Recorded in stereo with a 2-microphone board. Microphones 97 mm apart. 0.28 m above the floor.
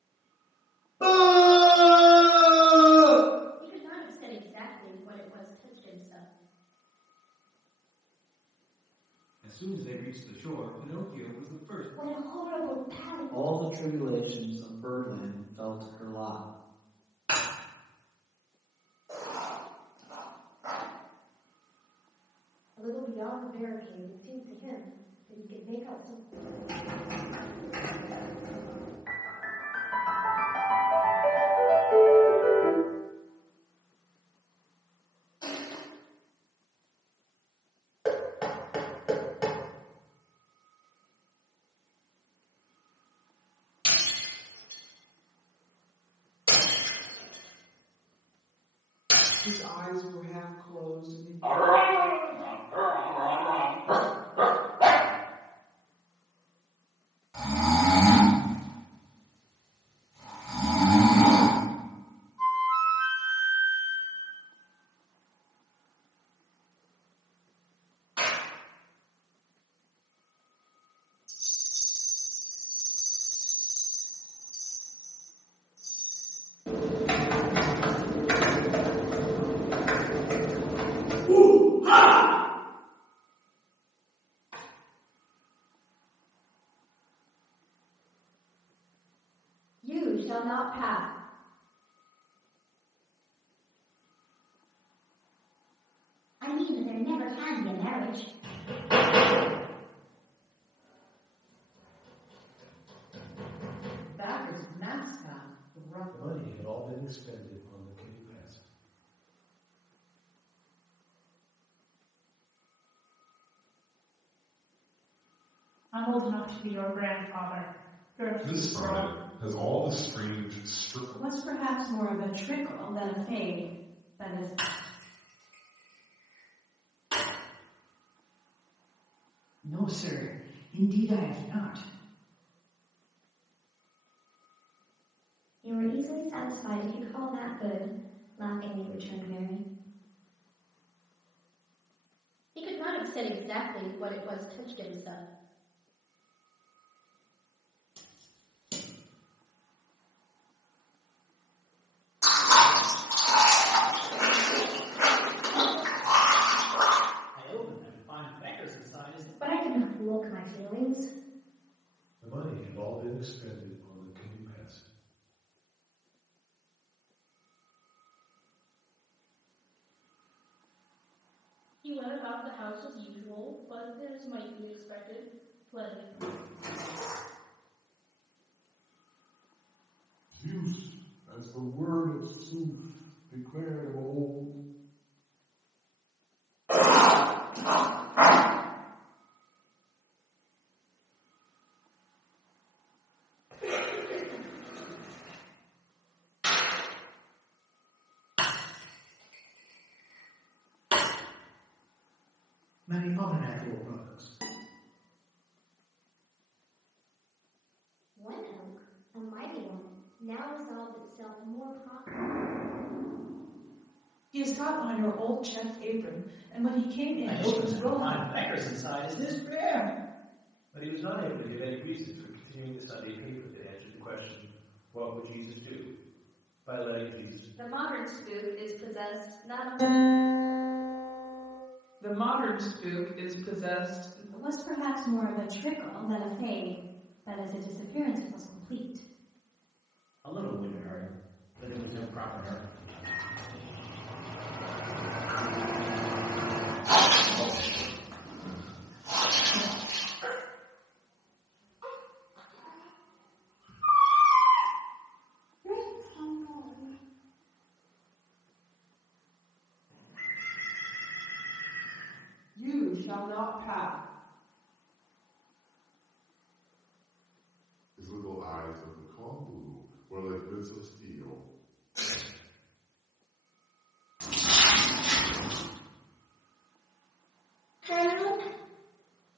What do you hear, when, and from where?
1.0 s a scream: 30° left (ahead or behind), 1.4 m; by 3.2 s 35° right (ahead or behind), 1.5 m
3.6 s a woman speaking: 20° right (ahead or behind), 2.0 m
9.4 s a man speaking: 10° right (ahead or behind), 1.9 m
11.9 s a woman speaking: 25° right (ahead or behind), 1.6 m
13.3 s a man speaking: 25° right (ahead or behind), 1.1 m
17.3 s breaking glass: 65° right (ahead or behind), 1.8 m
19.1 s writing: 35° right (ahead or behind), 0.7 m
22.8 s a woman speaking: 20° right (ahead or behind), 1.6 m
26.3 s typing on a keyboard: 30° right (ahead or behind), 1.3 m
29.1 s a piano: centre (ahead or behind), 0.6 m
35.4 s crushing: 45° left (ahead or behind), 0.5 m
38.0 s knocking: 5° right (ahead or behind), 1.2 m
43.9 s breaking glass: 70° right (ahead or behind), 1.9 m
49.4 s a woman speaking: 5° right (ahead or behind), 1.5 m
51.4 s a dog barking: 60° right (ahead or behind), 1.2 m
57.3 s snoring: centre (ahead or behind), 1.5 m
62.4 s a flute: 10° left (ahead or behind), 0.8 m
68.2 s a clap: 55° right (ahead or behind), 1.9 m
71.3 s a rattle: 30° right (ahead or behind), 1.8 m
76.7 s typing on a keyboard: 10° left (ahead or behind), 0.8 m
81.3 s a shout: 15° right (ahead or behind), 1.5 m
84.5 s a drawer: 55° right (ahead or behind), 1.7 m
89.8 s a woman speaking: 10° right (ahead or behind), 0.9 m
96.4 s a woman speaking: 40° right (ahead or behind), 1.5 m
98.4 s hammering: 60° right (ahead or behind), 1.7 m
104.1 s a woman speaking: 20° right (ahead or behind), 1.4 m
106.1 s a man speaking: 30° right (ahead or behind), 1.7 m
115.9 s a woman speaking: 30° right (ahead or behind), 1.4 m
118.4 s a man speaking: 40° right (ahead or behind), 1.9 m
121.1 s a woman speaking: 25° right (ahead or behind), 1.7 m
124.6 s breaking glass: 65° right (ahead or behind), 1.8 m
129.6 s a man speaking: 5° right (ahead or behind), 1.9 m
135.6 s a woman speaking: 15° left (ahead or behind), 1.2 m
142.6 s a woman speaking: 5° right (ahead or behind), 1.0 m
148.0 s scissors: 75° right (ahead or behind), 0.9 m
152.2 s chewing: 30° right (ahead or behind), 1.2 m
157.3 s a man speaking: 15° left (ahead or behind), 1.0 m
159.4 s a woman speaking: 15° right (ahead or behind), 0.9 m
162.2 s a man speaking: 5° left (ahead or behind), 1.5 m
171.8 s a woman speaking: 55° right (ahead or behind), 1.8 m
176.1 s crushing: 40° left (ahead or behind), 1.1 m
180.3 s a man speaking: 25° right (ahead or behind), 1.5 m
186.7 s writing: 20° right (ahead or behind), 1.1 m
193.5 s a cough: 15° right (ahead or behind), 0.9 m
196.4 s a clap: 10° right (ahead or behind), 0.7 m
198.4 s breaking glass: 80° right, 0.9 m
202.9 s a man speaking: 25° right (ahead or behind), 1.2 m
204.4 s a guitar: 10° right (ahead or behind), 0.6 m
208.2 s a woman speaking: 25° right (ahead or behind), 1.0 m
212.1 s an explosion: 45° right (ahead or behind), 1.1 m
214.3 s a woman speaking: 5° right (ahead or behind), 1.0 m
217.3 s a man speaking: 45° right (ahead or behind), 1.3 m
220.7 s a man speaking: 30° left (ahead or behind), 1.2 m
227.6 s a woman speaking: 30° right (ahead or behind), 1.9 m
229.8 s a guitar: 40° left (ahead or behind), 1.3 m
232.0 s a woman speaking: centre (ahead or behind), 0.9 m
234.3 s a woman speaking: 40° left (ahead or behind), 1.1 m
240.2 s a man speaking: 20° left (ahead or behind), 0.9 m
241.6 s a microwave: 25° left (ahead or behind), 1.1 m
246.8 s breathing: 40° right (ahead or behind), 1.9 m
250.2 s a baby crying: 65° right (ahead or behind), 0.8 m
255.6 s a child speaking: 25° left (ahead or behind), 0.7 m
259.9 s a bird: 20° left (ahead or behind), 0.7 m
262.6 s a woman speaking: 35° left (ahead or behind), 1.1 m
268.0 s a man speaking: 45° right (ahead or behind), 1.9 m
271.9 s tearing paper: 40° left (ahead or behind), 0.6 m
274.2 s a splash: 10° right (ahead or behind), 1.2 m
277.8 s a child speaking: 50° right (ahead or behind), 1.8 m